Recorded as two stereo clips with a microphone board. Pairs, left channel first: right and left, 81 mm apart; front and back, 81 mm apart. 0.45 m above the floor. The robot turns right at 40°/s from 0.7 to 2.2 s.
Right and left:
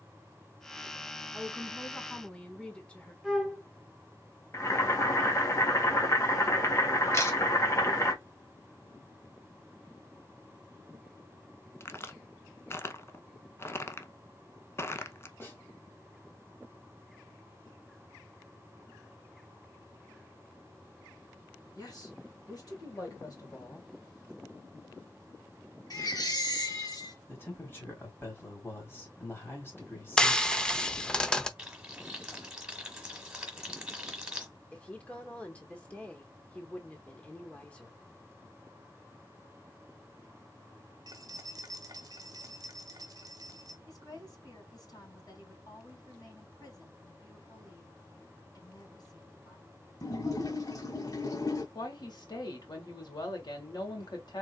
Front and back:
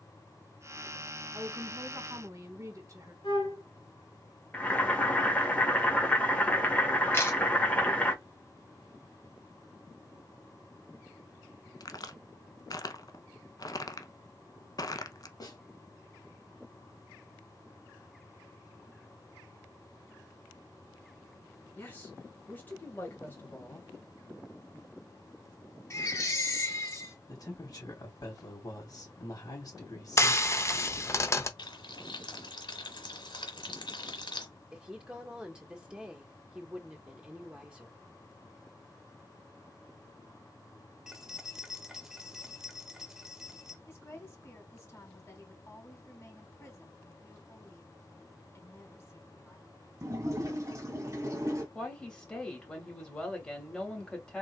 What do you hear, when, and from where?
1.3 s a woman speaking: 165° left, 1.2 m; by 3.1 s 160° right, 1.2 m
3.2 s a flute: 5° left, 2 m
4.5 s boiling: 65° right, 1.6 m
7.1 s a camera shutter: 50° right, 1.7 m
11.8 s a crack: 35° right, 0.7 m
15.4 s a snare drum: 30° right, 1.9 m
21.8 s a man speaking: 65° right, 3 m
25.9 s a baby crying: 55° right, 3.5 m
27.3 s a man speaking: 30° right, 3 m
30.2 s frying: 15° right, 0.6 m
31.6 s frying: 10° left, 1.3 m
34.7 s a woman speaking: 125° right, 1.3 m
41.1 s keys jangling: 100° left, 0.9 m
43.9 s a woman speaking: 50° right, 3.5 m
50.0 s a splash: 130° right, 1.4 m
51.8 s a woman speaking: 80° right, 2.5 m